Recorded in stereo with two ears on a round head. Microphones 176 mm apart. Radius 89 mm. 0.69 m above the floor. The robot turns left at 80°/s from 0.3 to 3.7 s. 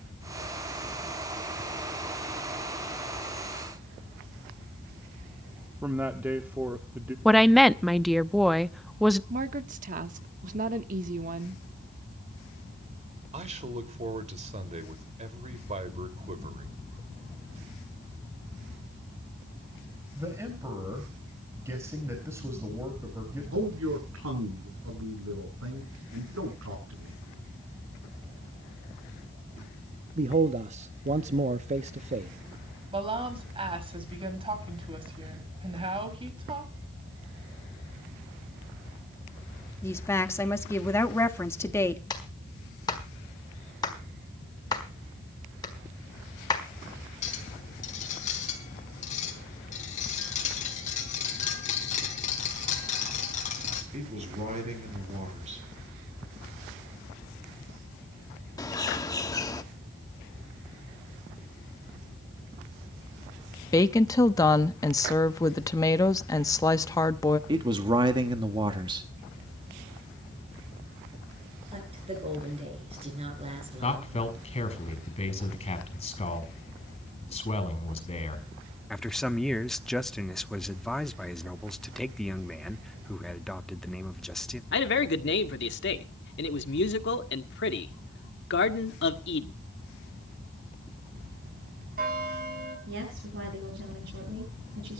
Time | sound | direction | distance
5.8 | a man speaking | 10° right (ahead or behind) | 1.1 m
7.2 | a woman speaking | centre (ahead or behind) | 0.7 m
9.3 | a woman speaking | 40° right (ahead or behind) | 1.1 m
13.3 | a man speaking | 35° right (ahead or behind) | 2.5 m
20.1 | a man speaking | 15° right (ahead or behind) | 4.5 m
23.5 | a man speaking | 80° right | 7.5 m
30.2 | a man speaking | 35° right (ahead or behind) | 0.7 m
32.9 | a woman speaking | 30° right (ahead or behind) | 5 m
39.8 | a woman speaking | 15° left (ahead or behind) | 1.2 m
42.1 | a clap | 20° left (ahead or behind) | 4.5 m
47.2 | a clink | 35° left (ahead or behind) | 4.5 m
53.9 | a man speaking | 35° right (ahead or behind) | 9.5 m
58.6 | a bird | 20° left (ahead or behind) | 1.4 m
63.7 | a woman speaking | 15° left (ahead or behind) | 0.8 m
67.5 | a man speaking | 20° right (ahead or behind) | 1.2 m
71.7 | a woman speaking | 30° right (ahead or behind) | 10 m
73.8 | a man speaking | 35° left (ahead or behind) | 5 m
78.9 | a man speaking | centre (ahead or behind) | 0.9 m
84.7 | a man speaking | 65° left (ahead or behind) | 1.7 m
91.2 | a bell | 50° right (ahead or behind) | 5.5 m
92.9 | a woman speaking | 55° right (ahead or behind) | 9 m